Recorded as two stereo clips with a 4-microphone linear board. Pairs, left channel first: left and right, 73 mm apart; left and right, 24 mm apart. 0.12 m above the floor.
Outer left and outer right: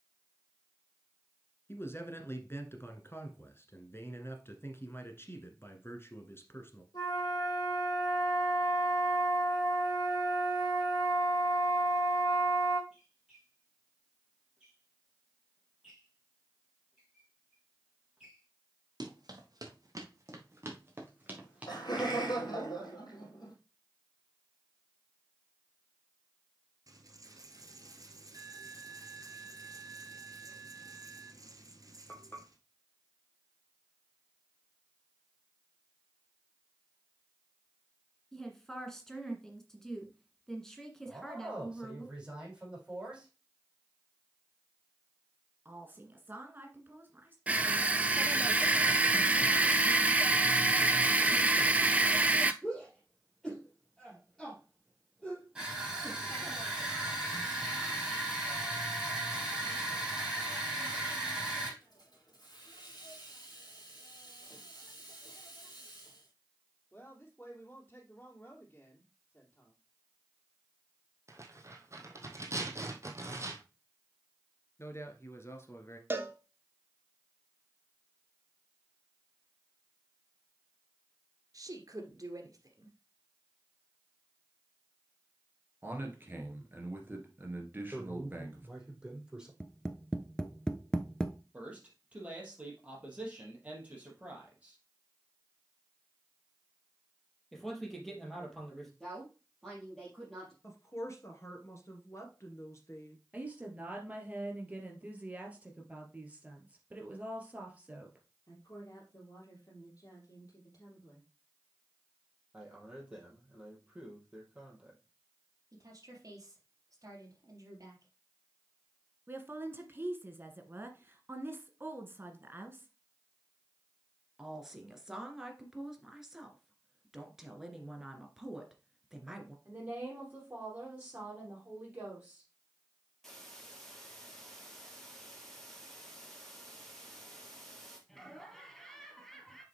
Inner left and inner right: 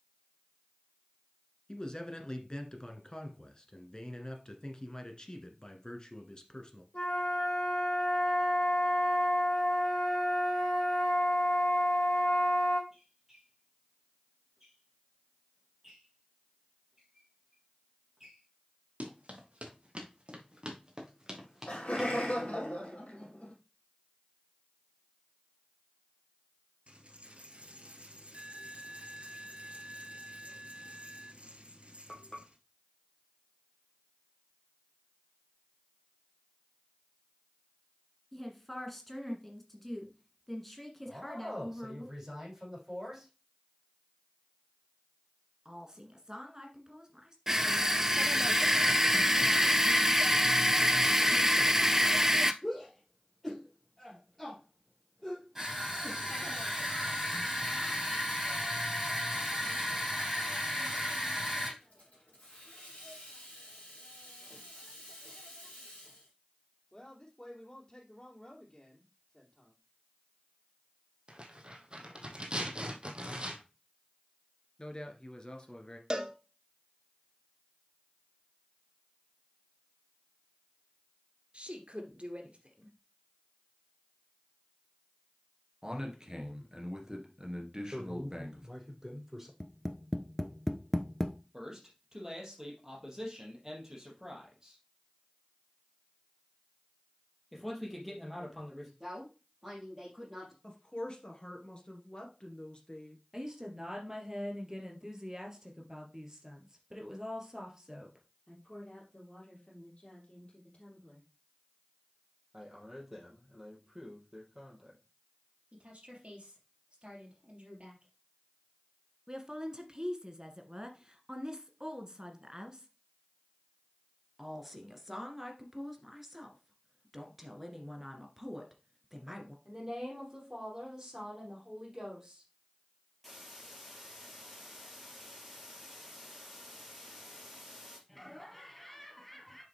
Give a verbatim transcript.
He was evidently bent upon conquest and vain enough to think he might achieve it by virtue of his personal. He had far sterner things to do than shriek his heart out Oh, over so a you've wo- resigned from the force? I'll sing a song I composed myself. Well, this way we won't take the wrong road again, said Tom. No doubt he was also a very... She couldn't do anything. On it came, and with it an additional bank of... might have been for some... First, to lay asleep opposition and to surprise. If once we could get them out upon the roof... Thou, finding they could not... Of course the heart must have leapt in those days. I used to nod my head and get enthusiastic about these stunts, but it was all soft soap. I poured out the water from the jug into the tumbler. I honored them, and I approved their conduct. He touched her face, started, and drew back. We have fallen to pieces, as it were, on this old side of the house. I'll sing a song I composed myself. Don't tell anyone I'm a poet. They might want... In the name of the Father, the Son, and the Holy Ghost.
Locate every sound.
1.7 s a man speaking: 35° left (ahead or behind), 1.4 m
6.9 s a flute: 75° left (ahead or behind), 3.5 m
12.9 s a squeak: 10° right (ahead or behind), 4 m
19.0 s running footsteps: 65° right (ahead or behind), 3 m; by 22.1 s 10° right (ahead or behind), 3 m
21.3 s laughter: 70° left (ahead or behind), 3.5 m
26.9 s a dropped coin: 55° right (ahead or behind), 1.2 m
32.1 s frying: 25° left (ahead or behind), 2.5 m
38.3 s a woman speaking: 5° left (ahead or behind), 1.7 m
41.0 s a man speaking: 10° right (ahead or behind), 5 m
45.6 s a woman speaking: 25° right (ahead or behind), 1.8 m
47.5 s crushing: 20° right (ahead or behind), 0.6 m
52.6 s a shout: 5° left (ahead or behind), 3 m
55.5 s crushing: 10° right (ahead or behind), 5.5 m
61.8 s a hiss: 65° left (ahead or behind), 3.5 m
66.9 s a man speaking: 30° left (ahead or behind), 2.5 m
71.3 s tearing paper: 40° right (ahead or behind), 1.5 m
74.8 s a man speaking: 40° left (ahead or behind), 1.5 m
76.1 s a cowbell: 30° right (ahead or behind), 1.2 m
81.5 s a woman speaking: 55° right (ahead or behind), 1.9 m
85.8 s a man speaking: 25° right (ahead or behind), 2 m
87.9 s a man speaking: 15° right (ahead or behind), 5 m
89.6 s tapping: 10° left (ahead or behind), 0.8 m
91.5 s a man speaking: 20° right (ahead or behind), 4.5 m
97.5 s a man speaking: 5° left (ahead or behind), 3.5 m
99.0 s a woman speaking: centre (ahead or behind), 4 m
100.6 s a woman speaking: 40° left (ahead or behind), 2 m
103.3 s a woman speaking: 20° right (ahead or behind), 2.5 m
108.5 s a woman speaking: 55° left (ahead or behind), 3.5 m
112.5 s a man speaking: 15° right (ahead or behind), 4 m
115.7 s a woman speaking: 50° right (ahead or behind), 3.5 m
119.3 s a woman speaking: 30° right (ahead or behind), 1.3 m
124.4 s a woman speaking: 5° right (ahead or behind), 1.7 m
129.7 s a woman speaking: 20° right (ahead or behind), 4.5 m
133.2 s a hiss: 5° left (ahead or behind), 4 m
138.1 s laughter: 5° left (ahead or behind), 2.5 m